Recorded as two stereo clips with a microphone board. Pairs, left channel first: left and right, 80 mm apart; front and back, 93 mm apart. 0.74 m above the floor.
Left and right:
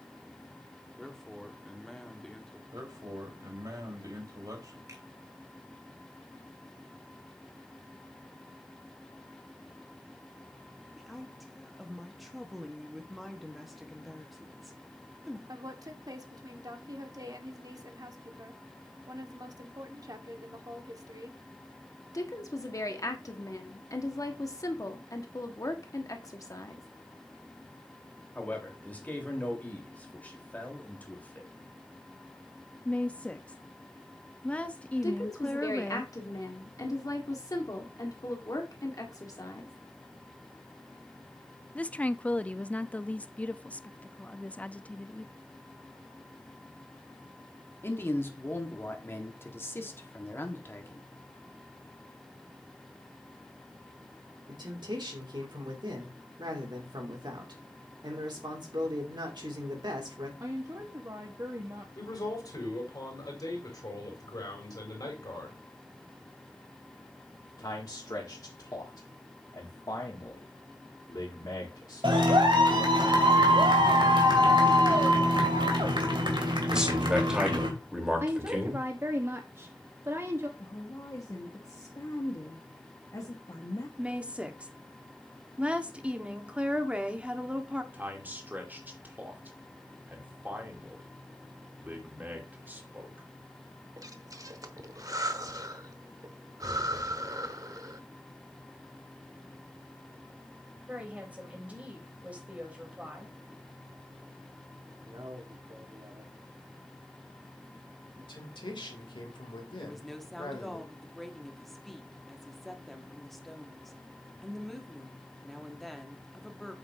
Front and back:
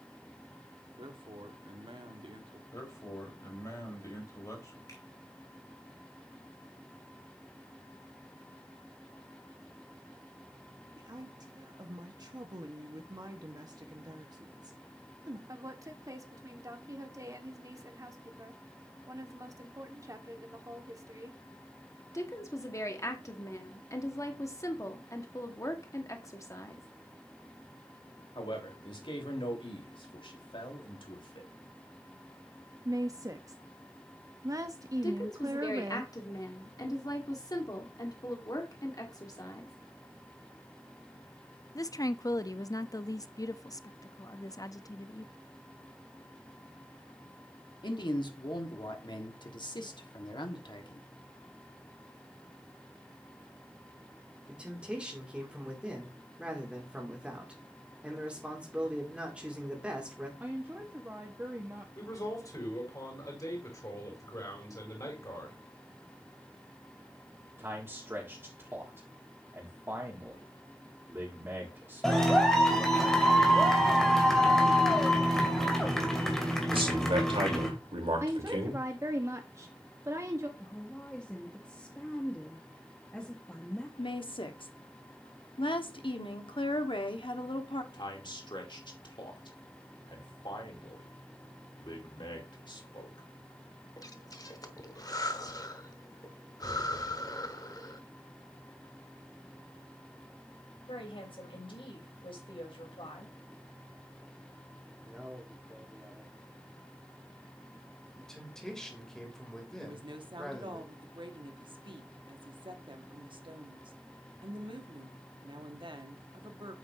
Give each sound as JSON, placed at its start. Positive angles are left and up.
{"t": 1.0, "sound": "a man speaking", "azimuth_deg": 175, "distance_m": 1.4}
{"t": 2.7, "sound": "a man speaking", "azimuth_deg": -50, "distance_m": 3.5}
{"t": 4.9, "sound": "a finger snap", "azimuth_deg": -45, "distance_m": 3.0}
{"t": 11.0, "sound": "a woman speaking", "azimuth_deg": 180, "distance_m": 1.0}
{"t": 15.5, "sound": "a woman speaking", "azimuth_deg": -125, "distance_m": 1.4}
{"t": 22.1, "sound": "a woman speaking", "azimuth_deg": 50, "distance_m": 1.3}
{"t": 28.4, "sound": "a man speaking", "azimuth_deg": 20, "distance_m": 3.5}
{"t": 32.9, "sound": "a woman speaking", "azimuth_deg": 155, "distance_m": 0.7}
{"t": 35.0, "sound": "a woman speaking", "azimuth_deg": 50, "distance_m": 1.5}
{"t": 41.8, "sound": "a woman speaking", "azimuth_deg": 25, "distance_m": 0.6}
{"t": 47.8, "sound": "a man speaking", "azimuth_deg": 30, "distance_m": 1.3}
{"t": 54.5, "sound": "a man speaking", "azimuth_deg": -100, "distance_m": 2.0}
{"t": 60.4, "sound": "a woman speaking", "azimuth_deg": -120, "distance_m": 1.1}
{"t": 62.0, "sound": "a man speaking", "azimuth_deg": 50, "distance_m": 4.5}
{"t": 67.6, "sound": "a man speaking", "azimuth_deg": 120, "distance_m": 1.8}
{"t": 72.0, "sound": "a clap", "azimuth_deg": -85, "distance_m": 2.5}
{"t": 76.7, "sound": "a man speaking", "azimuth_deg": -170, "distance_m": 3.0}
{"t": 78.2, "sound": "a woman speaking", "azimuth_deg": -135, "distance_m": 1.0}
{"t": 80.6, "sound": "a woman speaking", "azimuth_deg": 75, "distance_m": 1.1}
{"t": 84.0, "sound": "a woman speaking", "azimuth_deg": -15, "distance_m": 1.3}
{"t": 87.9, "sound": "a man speaking", "azimuth_deg": -25, "distance_m": 2.5}
{"t": 94.0, "sound": "breathing", "azimuth_deg": -45, "distance_m": 1.0}
{"t": 100.9, "sound": "a woman speaking", "azimuth_deg": -20, "distance_m": 3.5}
{"t": 105.0, "sound": "a man speaking", "azimuth_deg": -110, "distance_m": 1.4}
{"t": 108.2, "sound": "a man speaking", "azimuth_deg": 85, "distance_m": 2.5}
{"t": 109.8, "sound": "a woman speaking", "azimuth_deg": 175, "distance_m": 1.4}